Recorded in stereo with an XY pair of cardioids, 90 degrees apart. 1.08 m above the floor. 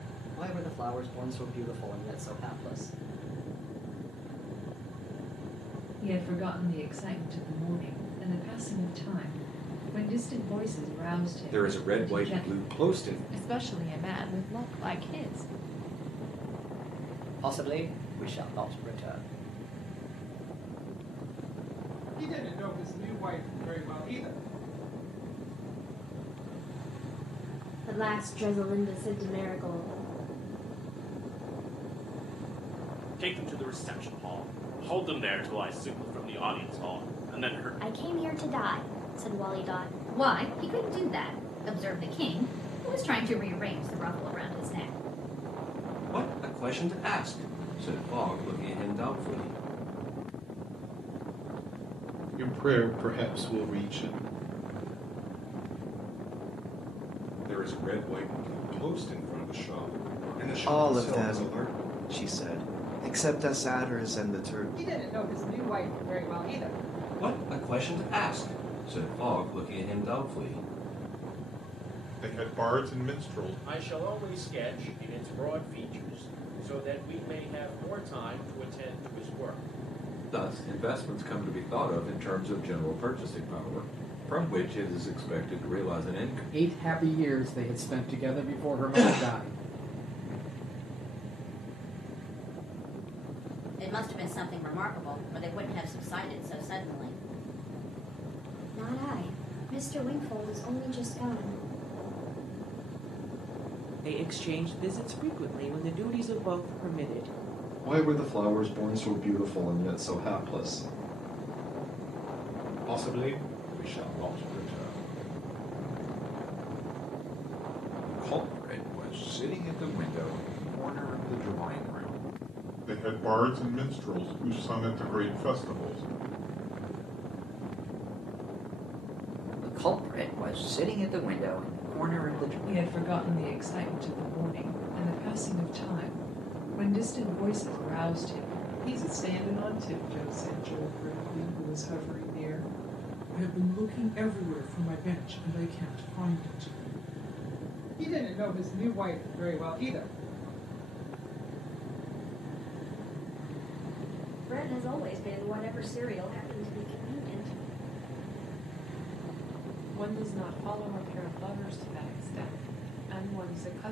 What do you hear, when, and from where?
0.4 s a man speaking: 15° left, 1.3 m; by 3.0 s 75° right, 0.9 m
6.0 s a woman speaking: 5° left, 0.9 m
11.5 s a man speaking: 65° right, 0.7 m
13.3 s a woman speaking: 15° left, 0.5 m
17.4 s a man speaking: 60° right, 0.6 m
22.2 s a woman speaking: 5° left, 1.7 m
27.9 s a woman speaking: 15° left, 0.6 m
33.2 s a man speaking: 10° right, 0.8 m
37.8 s a woman speaking: 30° left, 0.7 m
40.1 s a woman speaking: 25° left, 1.1 m
46.1 s a man speaking: 15° left, 1.1 m
52.4 s a man speaking: 50° right, 0.8 m
57.5 s a man speaking: 40° left, 1.5 m
60.7 s a man speaking: 10° left, 0.5 m
64.8 s a woman speaking: 10° right, 1.0 m
67.2 s a man speaking: 55° left, 1.8 m
72.2 s a man speaking: 15° right, 1.0 m
73.7 s a man speaking: 65° right, 0.8 m
80.3 s a man speaking: 35° left, 1.3 m
86.5 s a man speaking: 25° right, 0.5 m
88.9 s a gasp: 20° left, 1.0 m
93.8 s a woman speaking: 45° left, 1.0 m
98.7 s a woman speaking: 20° left, 1.2 m
104.0 s a woman speaking: 55° right, 0.6 m
107.8 s a man speaking: 15° left, 0.9 m
112.9 s a man speaking: 55° left, 1.9 m
118.1 s a man speaking: 65° left, 0.7 m
122.9 s a man speaking: 15° left, 1.2 m
129.6 s a man speaking: 55° right, 0.8 m
132.7 s a woman speaking: 40° left, 0.9 m
138.8 s a woman speaking: 50° left, 1.4 m
143.3 s a woman speaking: 20° left, 1.4 m
148.0 s a woman speaking: 25° left, 1.2 m
154.5 s a woman speaking: 50° left, 1.8 m
159.9 s a woman speaking: 25° right, 1.1 m